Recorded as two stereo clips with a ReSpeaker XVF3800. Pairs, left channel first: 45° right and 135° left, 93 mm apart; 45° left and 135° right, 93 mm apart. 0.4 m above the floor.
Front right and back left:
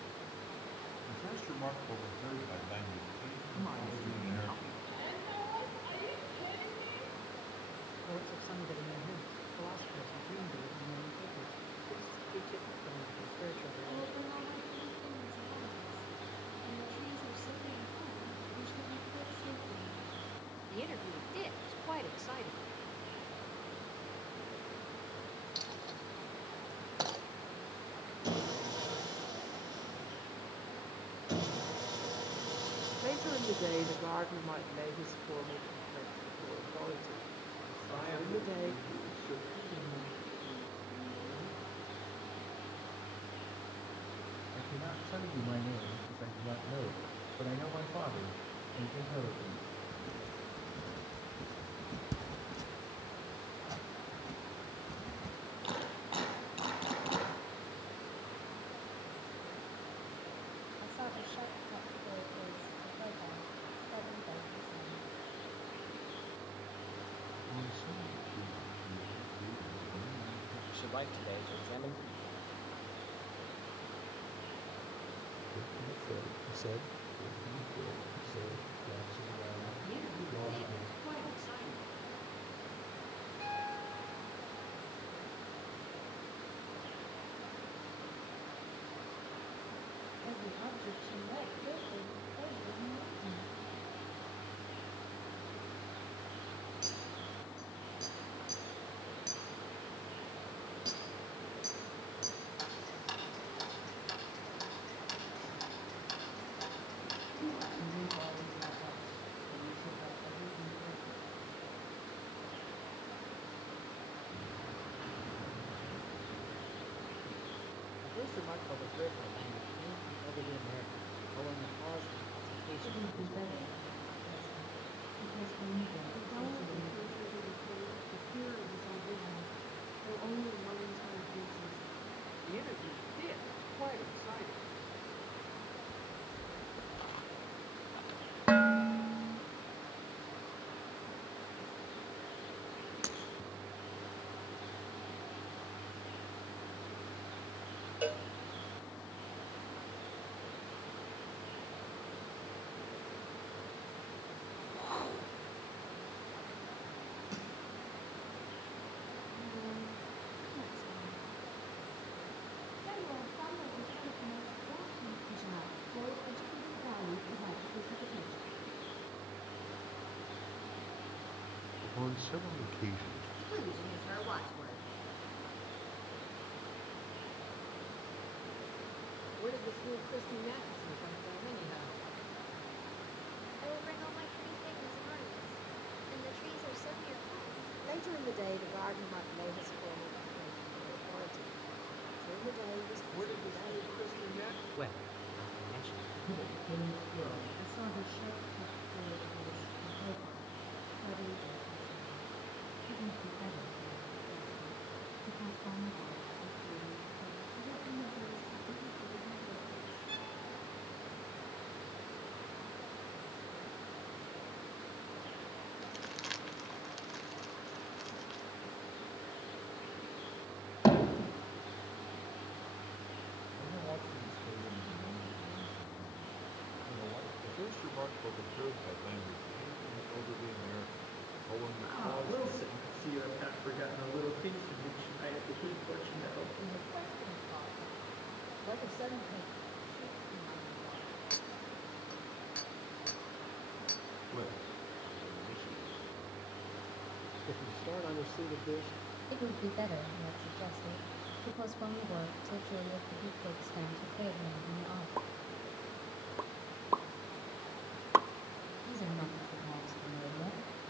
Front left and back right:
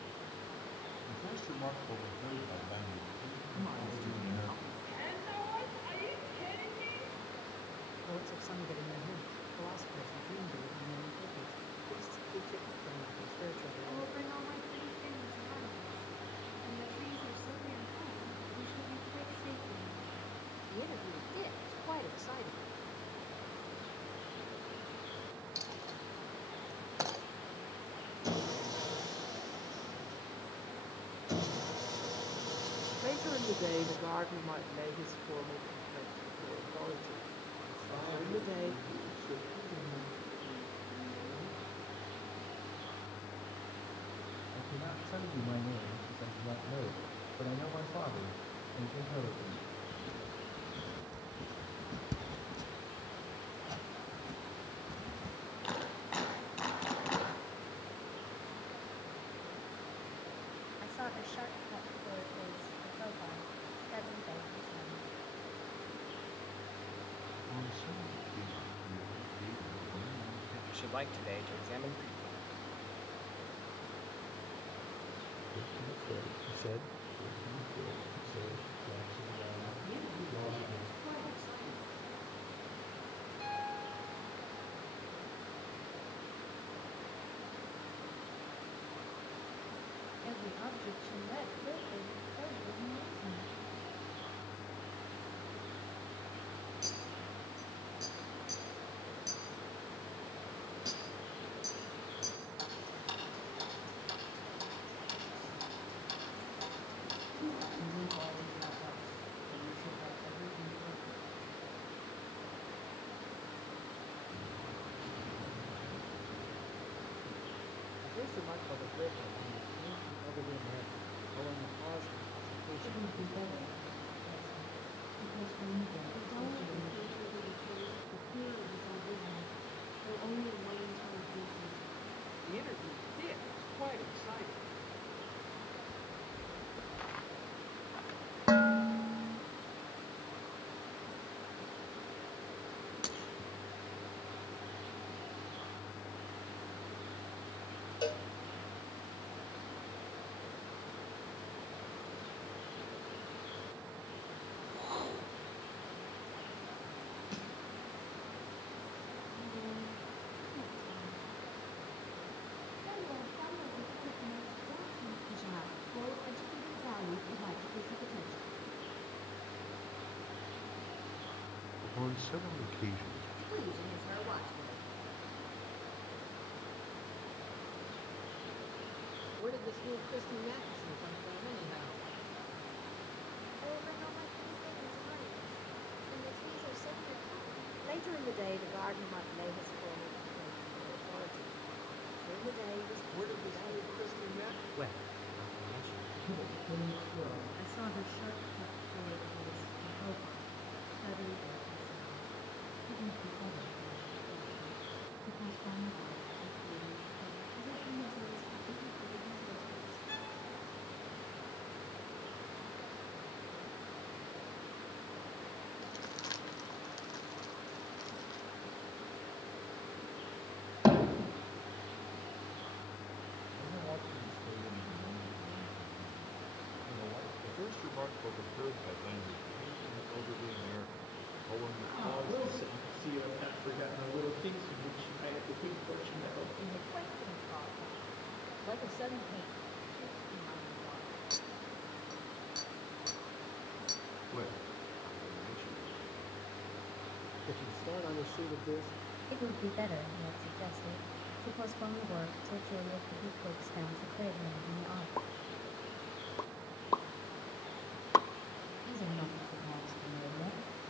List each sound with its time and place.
1.1 s a man speaking: 25° left, 2.5 m
3.5 s a man speaking: 155° right, 3 m
4.8 s a shout: 160° left, 5.5 m
8.0 s a man speaking: 15° left, 1.5 m
13.9 s a woman speaking: 155° left, 4 m
20.7 s a woman speaking: 40° left, 0.9 m
25.6 s a dropped coin: 175° left, 1.1 m
28.2 s sawing: straight behind, 4.5 m
33.0 s a woman speaking: straight behind, 1.2 m
37.7 s a man speaking: 115° right, 8 m
39.5 s a woman speaking: 150° left, 5.5 m
44.5 s a man speaking: 80° left, 2 m
49.9 s writing: straight behind, 0.6 m
55.6 s a clap: 125° left, 8 m
60.8 s a woman speaking: 130° left, 2.5 m
67.4 s a man speaking: 145° left, 2.5 m
70.7 s a man speaking: 55° right, 1.8 m
75.5 s a man speaking: 100° left, 1.0 m
77.2 s a man speaking: 145° right, 9 m
79.8 s a woman speaking: 135° right, 5.5 m
83.4 s a piano: 165° right, 3.5 m
90.2 s a woman speaking: 125° left, 1.7 m
96.8 s a clink: straight behind, 6 m
102.6 s ticking: 135° right, 7.5 m
107.8 s a man speaking: 170° left, 3.5 m
114.3 s an explosion: 145° right, 3.5 m
118.0 s a man speaking: 130° right, 1.2 m
122.8 s a woman speaking: 170° right, 7.5 m
126.1 s a woman speaking: 70° left, 3 m
132.4 s a woman speaking: 170° left, 1.3 m
135.9 s footsteps: 60° right, 0.8 m; by 138.2 s 20° right, 1.8 m
138.5 s dishes clattering: 155° right, 0.6 m
143.0 s breaking glass: 165° right, 3 m
148.0 s a cowbell: 65° left, 0.7 m
154.6 s a whoosh: 120° right, 1.9 m
157.3 s crushing: 175° right, 6 m
159.3 s a woman speaking: 80° left, 4 m
162.8 s a woman speaking: 130° right, 2.5 m
165.3 s a woman speaking: 125° left, 4 m
171.8 s a man speaking: 90° left, 0.8 m
173.4 s a woman speaking: 125° right, 4 m
179.4 s a man speaking: 100° right, 1.3 m
183.6 s a woman speaking: 140° right, 1.1 m
187.8 s a woman speaking: 170° left, 1.1 m
193.1 s a man speaking: 95° right, 1.8 m
194.8 s a man speaking: 115° right, 1.1 m
196.2 s a man speaking: 125° right, 6.5 m
197.6 s a woman speaking: 110° left, 4.5 m
202.9 s a woman speaking: 20° left, 3 m
207.6 s a woman speaking: 135° left, 6 m
210.1 s a violin: 110° left, 1.9 m
215.8 s crumpling: 45° left, 1.3 m
220.8 s hammering: 95° right, 2.5 m
223.6 s a man speaking: 165° right, 2.5 m
227.4 s a man speaking: 165° left, 1.3 m
231.8 s a man speaking: 160° right, 5.5 m
236.6 s a woman speaking: 135° left, 1.9 m
241.3 s a clink: 115° right, 0.8 m
244.3 s a man speaking: 115° left, 4.5 m
247.5 s a man speaking: 25° left, 0.8 m
249.3 s a woman speaking: 170° left, 1.8 m
255.2 s a pop: 80° left, 0.5 m
258.9 s a woman speaking: 15° left, 2.5 m